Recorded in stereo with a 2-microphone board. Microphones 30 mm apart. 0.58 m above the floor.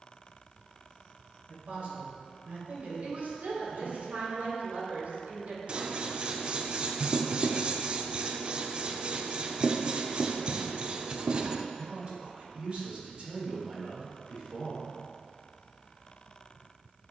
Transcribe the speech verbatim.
It was still this time like lovers in the I felt quite useless to tell you of my love before.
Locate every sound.
1.5 s a man speaking: 60° right (ahead or behind), 2.5 m
3.0 s a woman speaking: 55° right (ahead or behind), 2 m
5.7 s scissors: 35° right (ahead or behind), 0.5 m
11.8 s a man speaking: 35° right (ahead or behind), 2.0 m